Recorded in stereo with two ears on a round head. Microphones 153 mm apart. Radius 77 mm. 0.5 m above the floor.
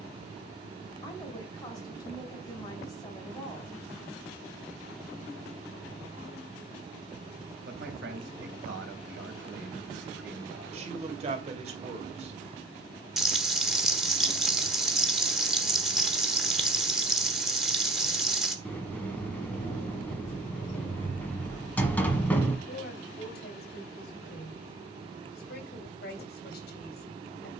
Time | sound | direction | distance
1.0 | a woman speaking | 25° left (ahead or behind) | 4 m
7.7 | a man speaking | 65° right (ahead or behind) | 3.5 m
10.7 | a woman speaking | 40° right (ahead or behind) | 2.5 m
13.2 | frying | 5° right (ahead or behind) | 1.1 m
18.6 | a sliding door | 10° left (ahead or behind) | 1.3 m
22.7 | a woman speaking | 60° left (ahead or behind) | 2.5 m